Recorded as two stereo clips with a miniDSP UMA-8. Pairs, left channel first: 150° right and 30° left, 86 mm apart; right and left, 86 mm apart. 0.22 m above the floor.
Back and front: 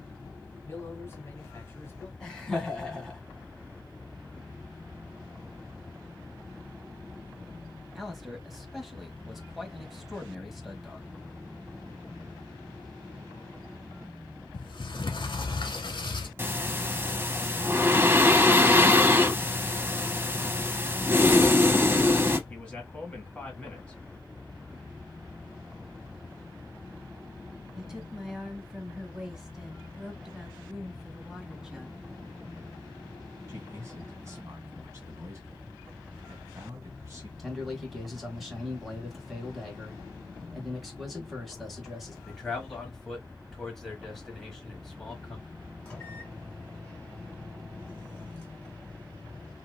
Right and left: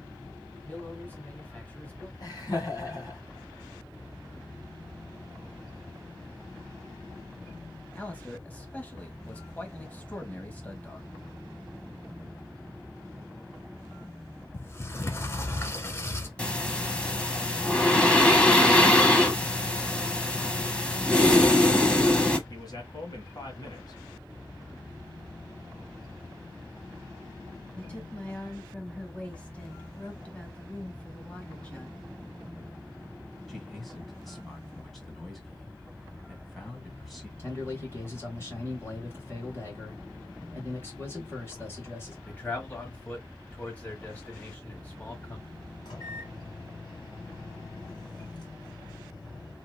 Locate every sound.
0.7 s a man speaking: 145° right, 1.2 m
2.2 s laughter: 70° right, 1.8 m
8.0 s a man speaking: 55° right, 1.0 m
14.5 s a sliding door: 150° right, 0.9 m
16.4 s breathing: 20° right, 0.7 m
22.5 s a man speaking: 75° right, 2 m
27.8 s a woman speaking: 45° right, 1.1 m
33.5 s a man speaking: 5° right, 1.9 m
37.4 s a man speaking: 60° right, 1.8 m
42.2 s a man speaking: 75° right, 1.2 m
45.9 s a microwave: 75° right, 2 m